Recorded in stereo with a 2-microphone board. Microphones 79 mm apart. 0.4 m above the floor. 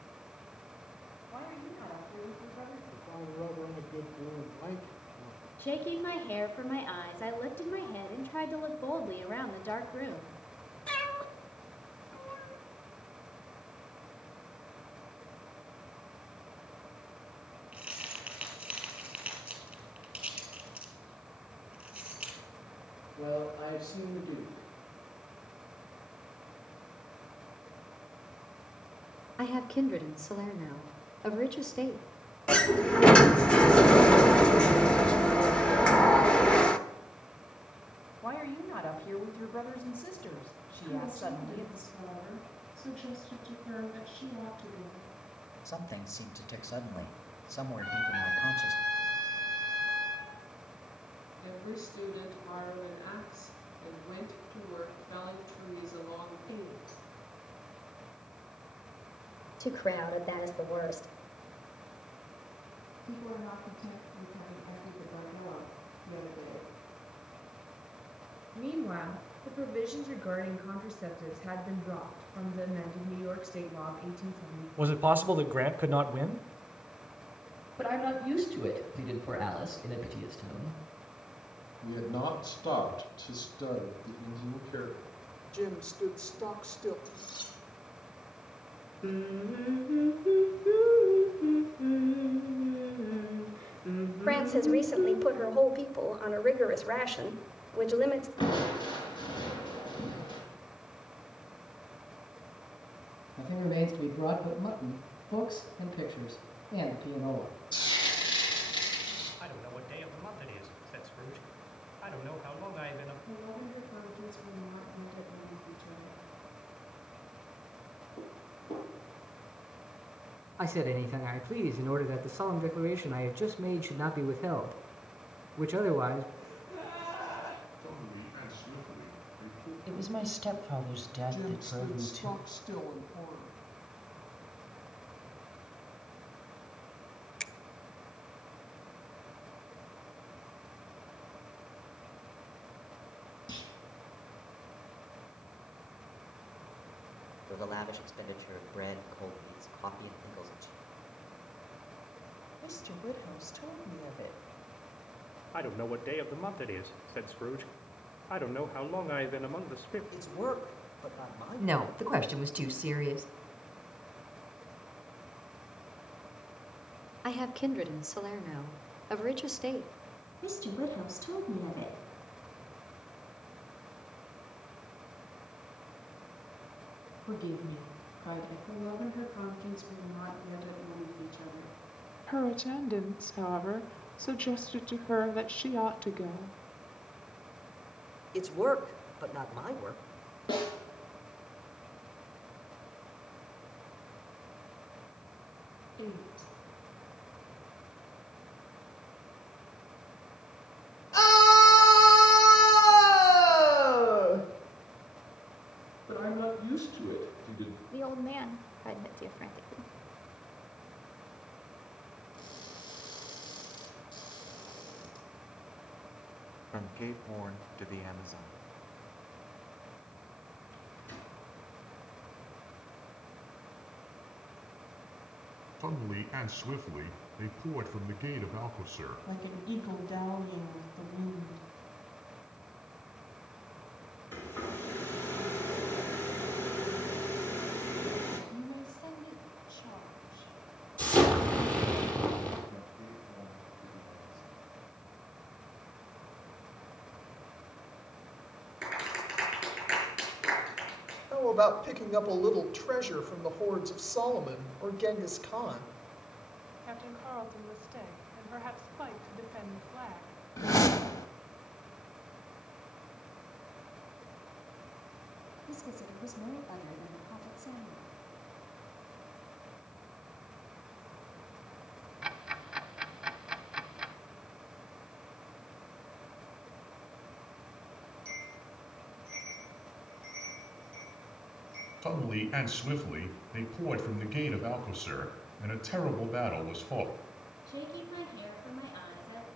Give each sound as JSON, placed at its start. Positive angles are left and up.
{"t": 1.3, "sound": "a woman speaking", "side_deg": 30, "distance_m": 2.5}
{"t": 2.9, "sound": "a man speaking", "side_deg": 25, "distance_m": 1.0}
{"t": 5.6, "sound": "a woman speaking", "side_deg": 25, "distance_m": 1.2}
{"t": 10.9, "sound": "a cat meowing", "side_deg": 15, "distance_m": 1.3}
{"t": 17.7, "sound": "keys jangling", "side_deg": -10, "distance_m": 3.5}
{"t": 23.2, "sound": "a man speaking", "side_deg": 60, "distance_m": 7.5}
{"t": 29.4, "sound": "a woman speaking", "side_deg": 10, "distance_m": 1.0}
{"t": 32.5, "sound": "a sliding door", "side_deg": 15, "distance_m": 0.9}
{"t": 38.2, "sound": "a woman speaking", "side_deg": 25, "distance_m": 1.4}
{"t": 40.8, "sound": "a woman speaking", "side_deg": 5, "distance_m": 7.0}
{"t": 45.6, "sound": "a man speaking", "side_deg": 40, "distance_m": 1.9}
{"t": 47.8, "sound": "a trumpet", "side_deg": 5, "distance_m": 6.0}
{"t": 51.4, "sound": "a woman speaking", "side_deg": 50, "distance_m": 5.0}
{"t": 56.5, "sound": "a woman speaking", "side_deg": 65, "distance_m": 8.5}
{"t": 59.6, "sound": "a woman speaking", "side_deg": 45, "distance_m": 1.4}
{"t": 63.0, "sound": "a woman speaking", "side_deg": 70, "distance_m": 3.5}
{"t": 68.5, "sound": "a woman speaking", "side_deg": -10, "distance_m": 2.5}
{"t": 74.8, "sound": "a man speaking", "side_deg": -25, "distance_m": 0.9}
{"t": 77.8, "sound": "a man speaking", "side_deg": 0, "distance_m": 2.0}
{"t": 81.8, "sound": "a man speaking", "side_deg": 65, "distance_m": 3.0}
{"t": 85.5, "sound": "a woman speaking", "side_deg": 15, "distance_m": 1.4}
{"t": 87.0, "sound": "cutlery clinking", "side_deg": 80, "distance_m": 2.5}
{"t": 89.0, "sound": "singing", "side_deg": 15, "distance_m": 2.0}
{"t": 94.3, "sound": "a woman speaking", "side_deg": 0, "distance_m": 1.5}
{"t": 98.4, "sound": "crushing", "side_deg": 75, "distance_m": 5.5}
{"t": 103.4, "sound": "a man speaking", "side_deg": 70, "distance_m": 2.0}
{"t": 107.7, "sound": "frying", "side_deg": 75, "distance_m": 7.0}
{"t": 109.4, "sound": "a man speaking", "side_deg": 10, "distance_m": 2.5}
{"t": 113.3, "sound": "a woman speaking", "side_deg": 75, "distance_m": 6.5}
{"t": 118.2, "sound": "dishes clattering", "side_deg": 85, "distance_m": 6.5}
{"t": 120.6, "sound": "a man speaking", "side_deg": -20, "distance_m": 1.3}
{"t": 126.3, "sound": "a gasp", "side_deg": 40, "distance_m": 9.5}
{"t": 127.8, "sound": "a man speaking", "side_deg": 65, "distance_m": 5.0}
{"t": 129.9, "sound": "a woman speaking", "side_deg": 0, "distance_m": 2.0}
{"t": 131.3, "sound": "a woman speaking", "side_deg": 65, "distance_m": 2.5}
{"t": 137.4, "sound": "a finger snap", "side_deg": 10, "distance_m": 0.6}
{"t": 143.5, "sound": "a clunk", "side_deg": 70, "distance_m": 3.5}
{"t": 147.5, "sound": "a man speaking", "side_deg": 45, "distance_m": 1.3}
{"t": 152.6, "sound": "a woman speaking", "side_deg": 45, "distance_m": 1.6}
{"t": 155.5, "sound": "a man speaking", "side_deg": 25, "distance_m": 0.8}
{"t": 160.1, "sound": "a man speaking", "side_deg": 50, "distance_m": 1.9}
{"t": 161.6, "sound": "a woman speaking", "side_deg": -20, "distance_m": 1.3}
{"t": 167.2, "sound": "a woman speaking", "side_deg": -5, "distance_m": 0.9}
{"t": 170.4, "sound": "a woman speaking", "side_deg": 40, "distance_m": 3.5}
{"t": 177.3, "sound": "a woman speaking", "side_deg": 55, "distance_m": 3.0}
{"t": 178.7, "sound": "a woman speaking", "side_deg": 70, "distance_m": 5.0}
{"t": 182.3, "sound": "a woman speaking", "side_deg": 15, "distance_m": 0.8}
{"t": 188.3, "sound": "a man speaking", "side_deg": 0, "distance_m": 1.1}
{"t": 190.5, "sound": "a snare drum", "side_deg": 80, "distance_m": 5.5}
{"t": 196.0, "sound": "a woman speaking", "side_deg": 80, "distance_m": 5.0}
{"t": 201.1, "sound": "a scream", "side_deg": 50, "distance_m": 1.5}
{"t": 206.1, "sound": "a man speaking", "side_deg": 40, "distance_m": 5.5}
{"t": 207.9, "sound": "a woman speaking", "side_deg": 25, "distance_m": 0.8}
{"t": 212.3, "sound": "crushing", "side_deg": 75, "distance_m": 4.5}
{"t": 216.7, "sound": "a man speaking", "side_deg": 25, "distance_m": 0.9}
{"t": 220.7, "sound": "a microwave", "side_deg": 25, "distance_m": 4.0}
{"t": 225.8, "sound": "a man speaking", "side_deg": -25, "distance_m": 1.0}
{"t": 229.3, "sound": "a woman speaking", "side_deg": 65, "distance_m": 3.0}
{"t": 234.3, "sound": "a hair dryer", "side_deg": 25, "distance_m": 3.5}
{"t": 238.5, "sound": "a woman speaking", "side_deg": 65, "distance_m": 2.0}
{"t": 241.0, "sound": "an explosion", "side_deg": 20, "distance_m": 4.0}
{"t": 242.7, "sound": "a man speaking", "side_deg": 45, "distance_m": 5.0}
{"t": 248.8, "sound": "a clap", "side_deg": -5, "distance_m": 6.0}
{"t": 251.3, "sound": "a woman speaking", "side_deg": 0, "distance_m": 1.7}
{"t": 256.9, "sound": "a woman speaking", "side_deg": -15, "distance_m": 1.2}
{"t": 260.6, "sound": "a whoosh", "side_deg": 45, "distance_m": 0.8}
{"t": 265.7, "sound": "a woman speaking", "side_deg": 50, "distance_m": 2.5}
{"t": 272.2, "sound": "ticking", "side_deg": -10, "distance_m": 0.6}
{"t": 278.2, "sound": "a bell", "side_deg": 15, "distance_m": 7.0}
{"t": 282.0, "sound": "a man speaking", "side_deg": 5, "distance_m": 3.0}
{"t": 287.7, "sound": "a woman speaking", "side_deg": 50, "distance_m": 4.5}